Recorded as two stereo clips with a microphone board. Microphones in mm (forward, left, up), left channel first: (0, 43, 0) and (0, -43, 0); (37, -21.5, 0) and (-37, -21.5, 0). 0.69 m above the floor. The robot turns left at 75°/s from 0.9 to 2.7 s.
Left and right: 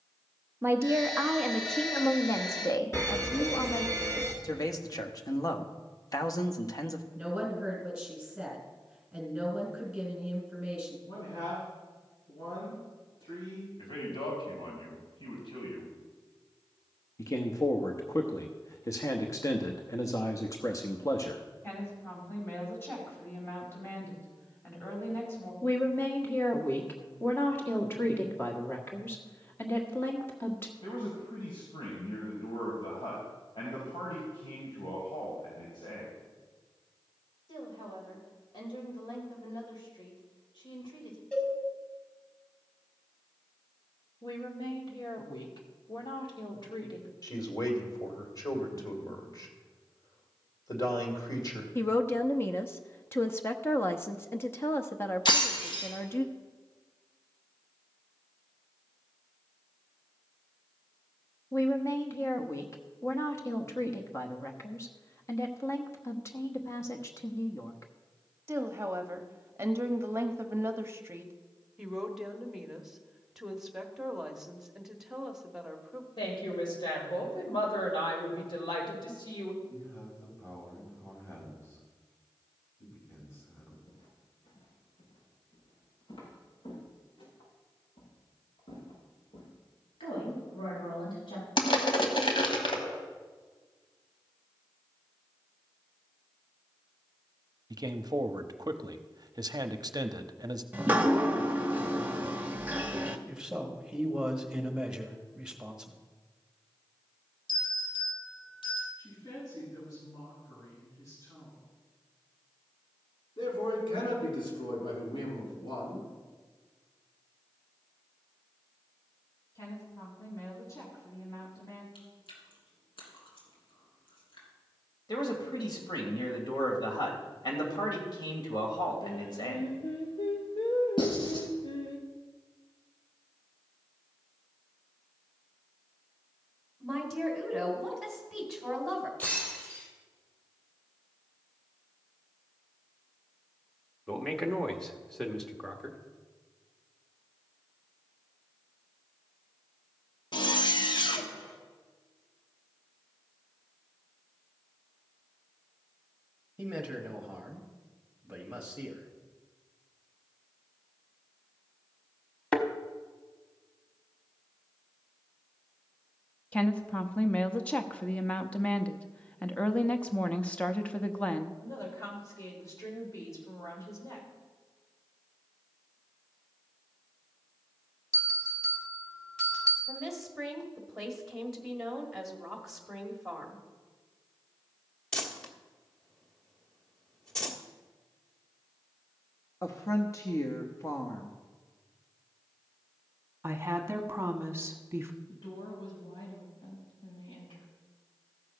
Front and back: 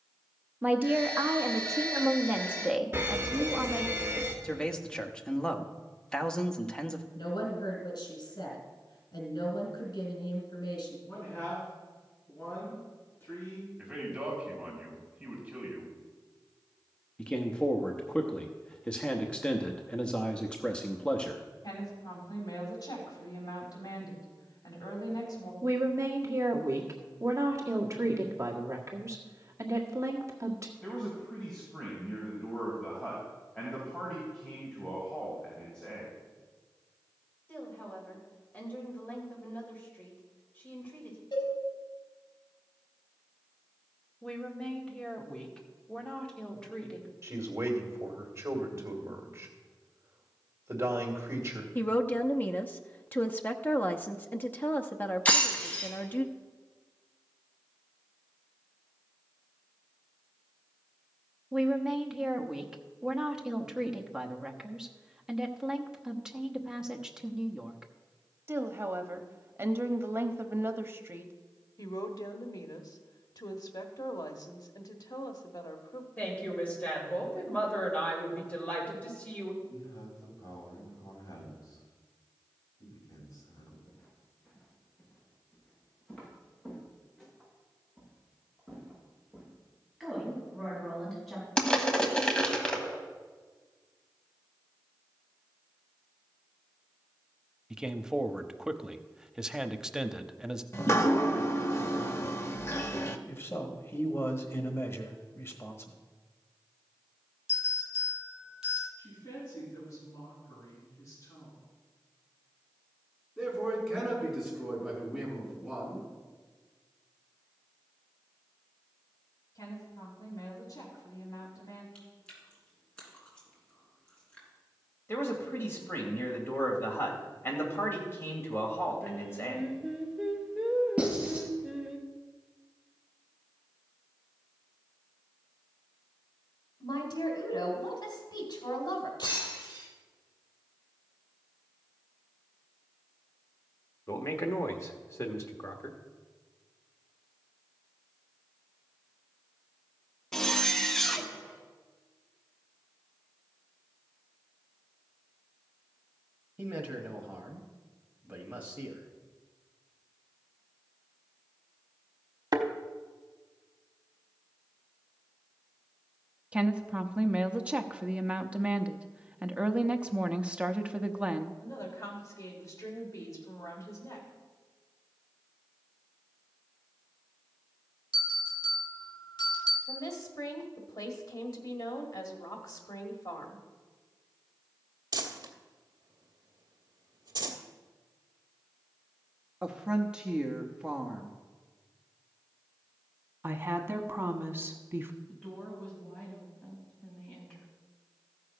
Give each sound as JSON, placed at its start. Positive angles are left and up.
{"t": 0.6, "sound": "a woman speaking", "azimuth_deg": -125, "distance_m": 0.8}
{"t": 2.9, "sound": "a fire alarm", "azimuth_deg": 135, "distance_m": 2.0}
{"t": 4.4, "sound": "a man speaking", "azimuth_deg": 75, "distance_m": 0.9}
{"t": 7.2, "sound": "a woman speaking", "azimuth_deg": -5, "distance_m": 3.0}
{"t": 11.1, "sound": "a man speaking", "azimuth_deg": 60, "distance_m": 6.5}
{"t": 13.8, "sound": "a man speaking", "azimuth_deg": 105, "distance_m": 4.5}
{"t": 17.2, "sound": "a man speaking", "azimuth_deg": 70, "distance_m": 0.8}
{"t": 21.6, "sound": "a woman speaking", "azimuth_deg": 25, "distance_m": 4.0}
{"t": 25.6, "sound": "a woman speaking", "azimuth_deg": 145, "distance_m": 1.6}
{"t": 30.8, "sound": "a man speaking", "azimuth_deg": 80, "distance_m": 3.0}
{"t": 37.5, "sound": "a woman speaking", "azimuth_deg": 65, "distance_m": 3.5}
{"t": 41.3, "sound": "a cowbell", "azimuth_deg": 10, "distance_m": 4.0}
{"t": 44.2, "sound": "a woman speaking", "azimuth_deg": 80, "distance_m": 2.0}
{"t": 47.2, "sound": "a man speaking", "azimuth_deg": 130, "distance_m": 2.0}
{"t": 51.8, "sound": "a woman speaking", "azimuth_deg": 50, "distance_m": 0.7}
{"t": 55.2, "sound": "breaking glass", "azimuth_deg": 70, "distance_m": 1.8}
{"t": 61.5, "sound": "a woman speaking", "azimuth_deg": 105, "distance_m": 1.0}
{"t": 68.5, "sound": "a woman speaking", "azimuth_deg": -135, "distance_m": 0.9}
{"t": 71.8, "sound": "a woman speaking", "azimuth_deg": -5, "distance_m": 1.3}
{"t": 76.2, "sound": "a woman speaking", "azimuth_deg": 70, "distance_m": 3.5}
{"t": 79.6, "sound": "a man speaking", "azimuth_deg": 30, "distance_m": 5.0}
{"t": 83.9, "sound": "footsteps", "azimuth_deg": 70, "distance_m": 5.5}
{"t": 90.0, "sound": "a woman speaking", "azimuth_deg": 90, "distance_m": 5.5}
{"t": 91.6, "sound": "crushing", "azimuth_deg": 80, "distance_m": 1.4}
{"t": 97.7, "sound": "a man speaking", "azimuth_deg": -100, "distance_m": 0.7}
{"t": 100.7, "sound": "dripping", "azimuth_deg": -30, "distance_m": 0.8}
{"t": 103.3, "sound": "a man speaking", "azimuth_deg": -15, "distance_m": 1.3}
{"t": 107.5, "sound": "a bell", "azimuth_deg": 95, "distance_m": 5.0}
{"t": 109.0, "sound": "a woman speaking", "azimuth_deg": 50, "distance_m": 5.0}
{"t": 113.4, "sound": "a man speaking", "azimuth_deg": 90, "distance_m": 6.5}
{"t": 119.5, "sound": "a woman speaking", "azimuth_deg": 35, "distance_m": 5.0}
{"t": 122.0, "sound": "chewing", "azimuth_deg": 75, "distance_m": 3.5}
{"t": 125.1, "sound": "a man speaking", "azimuth_deg": 55, "distance_m": 2.5}
{"t": 129.0, "sound": "singing", "azimuth_deg": 100, "distance_m": 1.5}
{"t": 131.0, "sound": "writing", "azimuth_deg": 105, "distance_m": 6.0}
{"t": 136.8, "sound": "a woman speaking", "azimuth_deg": 0, "distance_m": 3.0}
{"t": 139.2, "sound": "breaking glass", "azimuth_deg": 20, "distance_m": 5.0}
{"t": 144.1, "sound": "a man speaking", "azimuth_deg": 10, "distance_m": 1.2}
{"t": 150.3, "sound": "a zipper", "azimuth_deg": 85, "distance_m": 0.9}
{"t": 156.6, "sound": "a man speaking", "azimuth_deg": -145, "distance_m": 1.2}
{"t": 162.5, "sound": "a thud", "azimuth_deg": 165, "distance_m": 0.9}
{"t": 166.5, "sound": "a woman speaking", "azimuth_deg": 140, "distance_m": 0.6}
{"t": 171.6, "sound": "a woman speaking", "azimuth_deg": 40, "distance_m": 3.0}
{"t": 178.1, "sound": "a bell", "azimuth_deg": 10, "distance_m": 4.0}
{"t": 179.9, "sound": "a woman speaking", "azimuth_deg": -5, "distance_m": 1.6}
{"t": 185.1, "sound": "crumpling", "azimuth_deg": 170, "distance_m": 1.5}
{"t": 189.6, "sound": "a woman speaking", "azimuth_deg": 110, "distance_m": 0.8}
{"t": 193.4, "sound": "a woman speaking", "azimuth_deg": -135, "distance_m": 1.1}
{"t": 195.3, "sound": "a woman speaking", "azimuth_deg": 80, "distance_m": 5.0}